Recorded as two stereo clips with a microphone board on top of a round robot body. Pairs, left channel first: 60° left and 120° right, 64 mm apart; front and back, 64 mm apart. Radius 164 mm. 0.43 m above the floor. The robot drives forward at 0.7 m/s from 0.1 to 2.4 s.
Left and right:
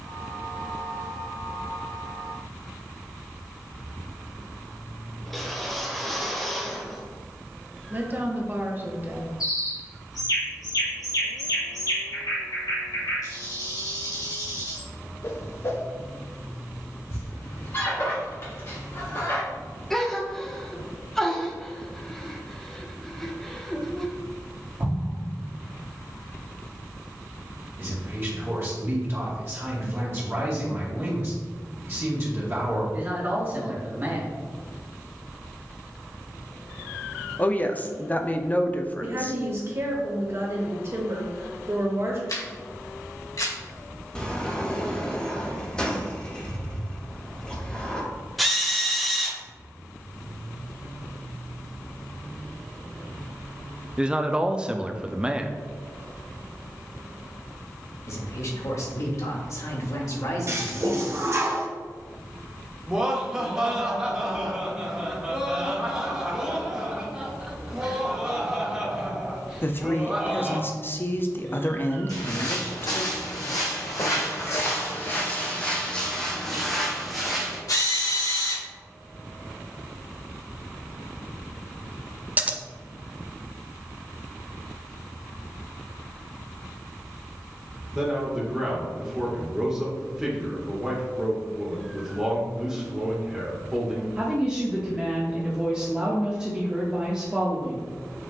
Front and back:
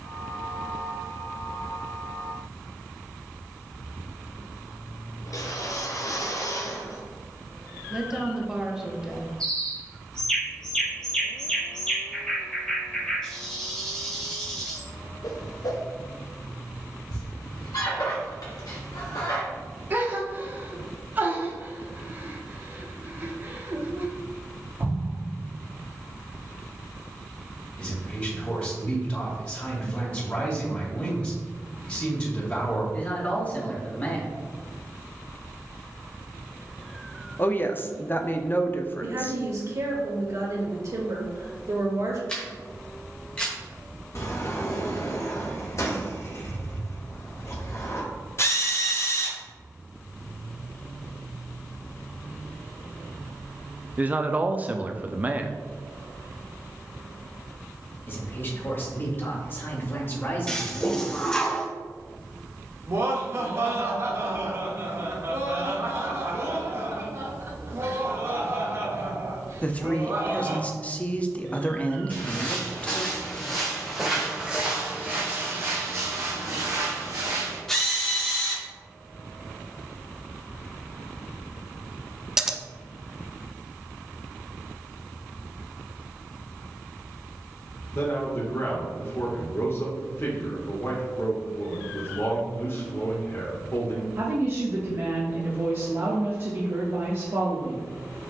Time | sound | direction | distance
5.3 | a whoosh | 30° right | 1.0 m
7.9 | a woman speaking | 110° right | 1.3 m
9.4 | a bird | 75° left | 2.5 m
15.2 | a whoosh | 10° left | 1.1 m
17.1 | a squeak | 15° left | 2.5 m
19.9 | a gasp | 140° left | 1.5 m
24.8 | an explosion | 145° right | 1.4 m
27.8 | a man speaking | 60° right | 2.5 m
32.9 | a man speaking | 60° right | 3 m
37.4 | a woman speaking | 20° left | 0.9 m
39.0 | a woman speaking | 160° right | 2.5 m
42.3 | a camera shutter | 70° left | 2.5 m
44.1 | a sliding door | 10° right | 2 m
48.4 | a drill | 30° right | 1.5 m
54.0 | a man speaking | 175° right | 0.7 m
58.1 | a man speaking | 45° left | 2.5 m
60.5 | a toilet flushing | 80° right | 1.1 m
62.9 | laughter | 165° left | 2.0 m
69.6 | a man speaking | 50° left | 0.8 m
72.1 | footsteps | 65° left | 2.0 m
77.7 | a drill | 80° left | 1.9 m
82.4 | scissors | 110° right | 1.0 m
88.0 | a man speaking | 45° right | 1.8 m
94.2 | a woman speaking | 170° left | 1.7 m